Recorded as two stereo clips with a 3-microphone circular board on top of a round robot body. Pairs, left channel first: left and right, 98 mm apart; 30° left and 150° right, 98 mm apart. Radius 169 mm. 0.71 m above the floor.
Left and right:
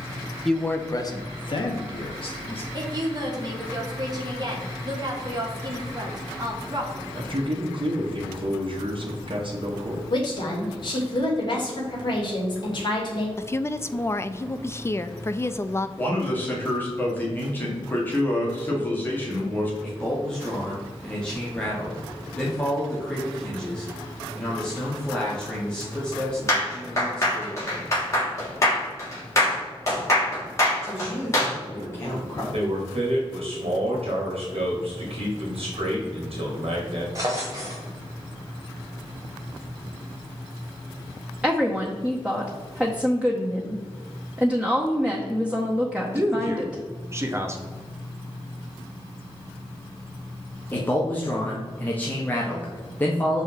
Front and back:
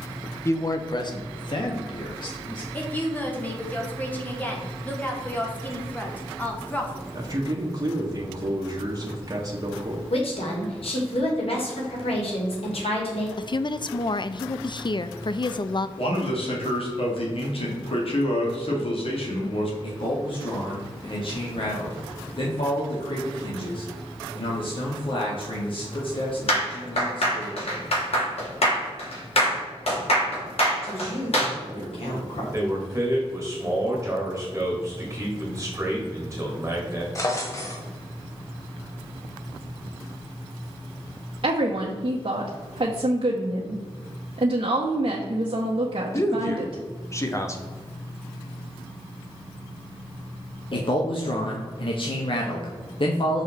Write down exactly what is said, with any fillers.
You weren't present then, dearest. If you murder me with your screeching again, look out for your skinny throat. I'll froth. After getting clear of the enclosures of Casa del Corvo. Which done, she flew at the rest of her preparations and tried to make... A few minutes more and he will be here, for he is a love... One of the centers of the ancient Quichua civilization was... A bolt was drawn and a chain rattled. Then followed the cradle hinges, and on the stone flags rang the footsteps of the German They were fitted with smaller gyroscopes to keep them straight until magnetic. Everyone, he thought, had some good in him, and in all he met, he was on the lookout to find it. She has. A bolt was drawn, and a chain rattled, then followed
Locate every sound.
0.5 s a man speaking: 5° left, 0.9 m; by 2.6 s 70° left, 3 m
2.7 s a woman speaking: 40° right, 1.9 m
7.2 s a man speaking: 105° right, 1.5 m
10.1 s a woman speaking: 50° left, 2.5 m
13.4 s a woman speaking: 35° left, 0.6 m
16.0 s a man speaking: 20° left, 2 m
19.8 s a man speaking: 10° left, 2 m
26.5 s a clap: 30° left, 3.5 m
30.8 s a woman speaking: 25° left, 3.5 m
32.5 s a man speaking: 80° right, 2 m
37.1 s a drawer: 30° right, 1.2 m
41.4 s a woman speaking: 170° right, 1.1 m
46.1 s a man speaking: 30° right, 1.3 m
50.7 s a man speaking: 20° left, 1.4 m